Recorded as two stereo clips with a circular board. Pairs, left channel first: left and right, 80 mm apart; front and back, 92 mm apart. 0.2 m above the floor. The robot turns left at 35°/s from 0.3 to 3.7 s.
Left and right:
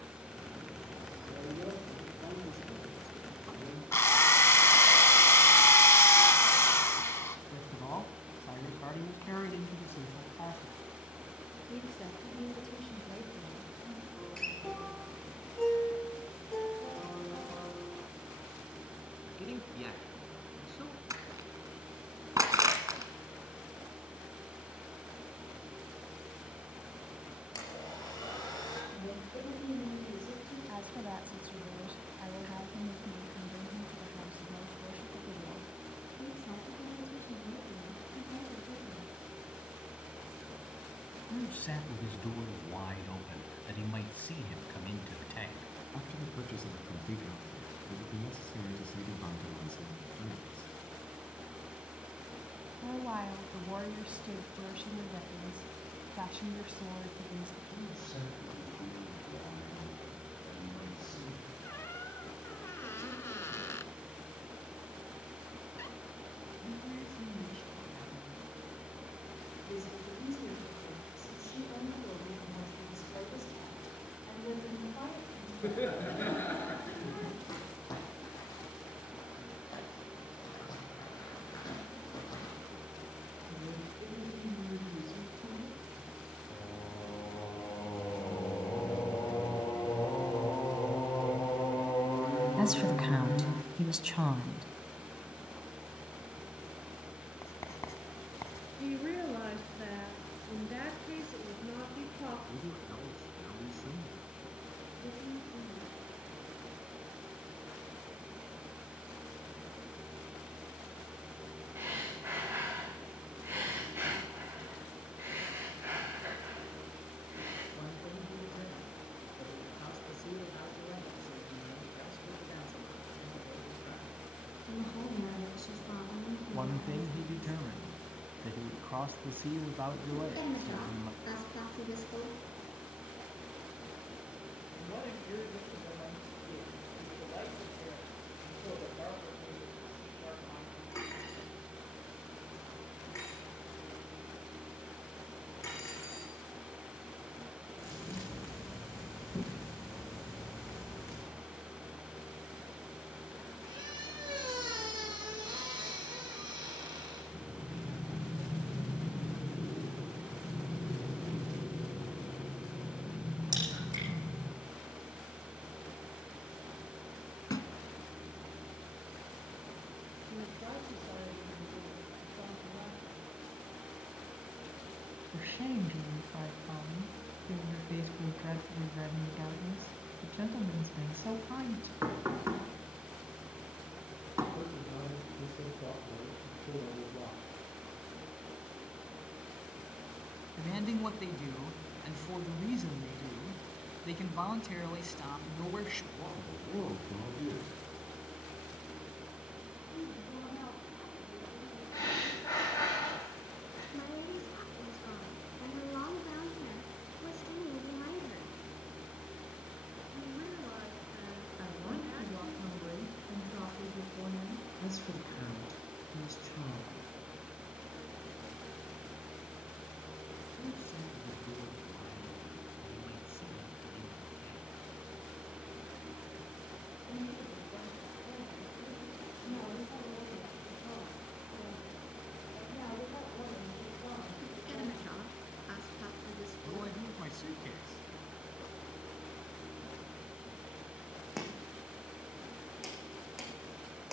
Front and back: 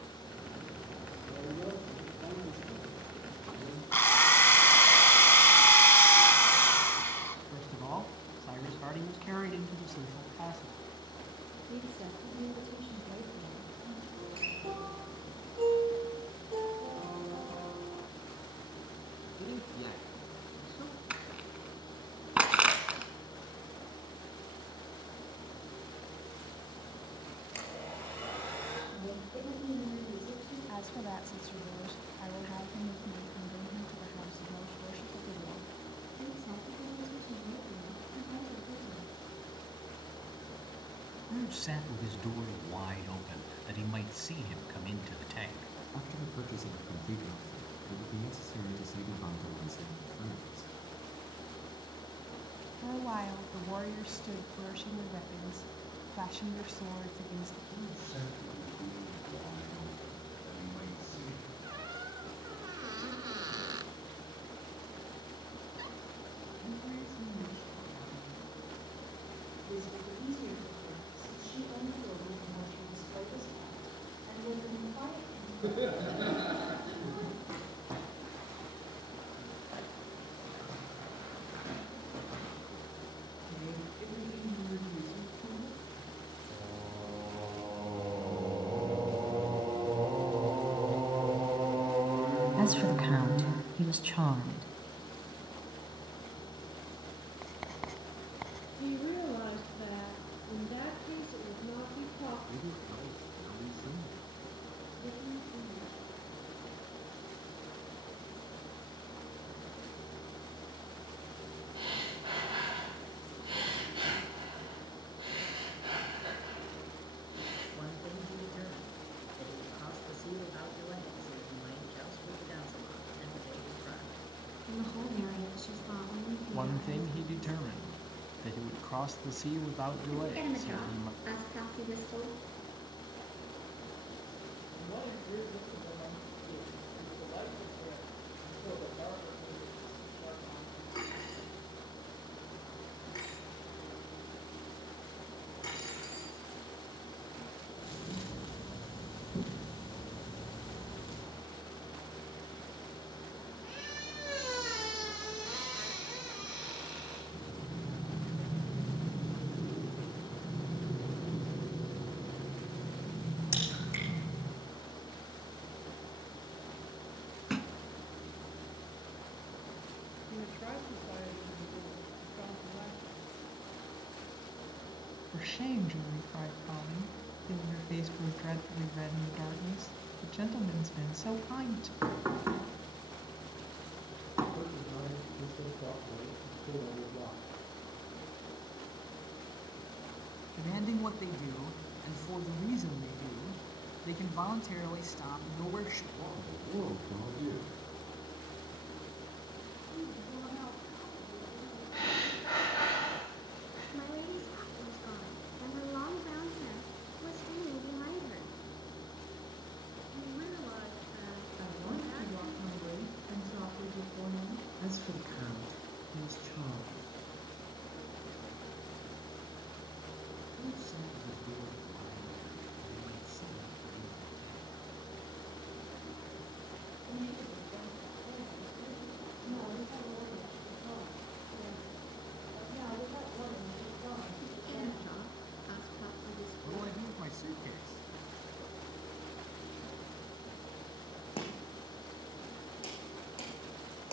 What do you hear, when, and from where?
1.2 s a man speaking: 95° right, 6.5 m; by 3.8 s straight behind, 6.5 m
3.9 s a drill: 50° left, 0.9 m
7.5 s a man speaking: 90° left, 1.8 m
11.7 s a woman speaking: 170° left, 4 m
14.2 s a guitar: 170° left, 4.5 m
19.3 s a man speaking: straight ahead, 1.9 m
21.1 s crushing: 110° right, 1.9 m
27.6 s a blender: 65° left, 5 m
28.9 s a woman speaking: 70° left, 9.5 m
30.7 s a woman speaking: 60° right, 1.0 m
36.2 s a woman speaking: 135° left, 2.5 m
41.3 s a man speaking: 105° left, 1.3 m
45.9 s a man speaking: 25° left, 1.7 m
52.8 s a woman speaking: 115° right, 1.2 m
57.7 s a man speaking: 65° left, 9.5 m
61.6 s a squeak: 140° left, 0.6 m
66.6 s a woman speaking: 15° left, 1.8 m
69.7 s a woman speaking: 140° left, 10 m
75.6 s laughter: 150° left, 3 m
77.5 s crumpling: 120° left, 8 m
83.5 s a woman speaking: 60° right, 4.5 m
86.5 s singing: 135° left, 3 m
92.6 s a woman speaking: 145° right, 1.1 m
97.4 s writing: 90° left, 1.2 m
98.8 s a woman speaking: 15° right, 3 m
102.5 s a man speaking: straight behind, 1.6 m
105.0 s a woman speaking: 115° left, 4.5 m
111.8 s breathing: 150° right, 4 m
117.8 s a man speaking: 80° left, 2 m
124.7 s a woman speaking: 80° left, 2 m
126.5 s a man speaking: 95° right, 1.1 m
130.1 s a woman speaking: 105° left, 3.5 m
134.8 s a woman speaking: 25° left, 4.5 m
140.9 s cutlery clinking: 40° left, 7.5 m
147.8 s a thud: 30° left, 6.5 m
153.7 s a squeak: 100° right, 5 m
157.3 s breathing: 60° left, 4 m
163.5 s a crack: 120° right, 8.5 m
167.5 s a thud: 95° left, 0.9 m
170.3 s a woman speaking: 70° right, 3 m
175.3 s a woman speaking: 100° right, 1.7 m
182.0 s knocking: 130° right, 2 m
184.6 s a man speaking: 45° left, 4.5 m
190.6 s a man speaking: 10° left, 1.1 m
196.1 s a man speaking: 165° left, 5.5 m
199.9 s a woman speaking: 85° left, 8.5 m
201.9 s breathing: 45° left, 7.5 m
203.9 s a woman speaking: 50° left, 2 m
210.1 s a woman speaking: 130° right, 2.5 m
211.6 s a woman speaking: 155° right, 3 m
214.8 s a woman speaking: 125° left, 3 m
220.6 s a man speaking: 140° left, 2.5 m
227.1 s a woman speaking: 135° left, 9 m
229.4 s a woman speaking: 145° left, 7 m
232.7 s a woman speaking: 120° left, 8.5 m
234.4 s a woman speaking: 5° right, 2.5 m
236.6 s a man speaking: 175° left, 1.3 m
241.4 s chopping: 5° right, 5 m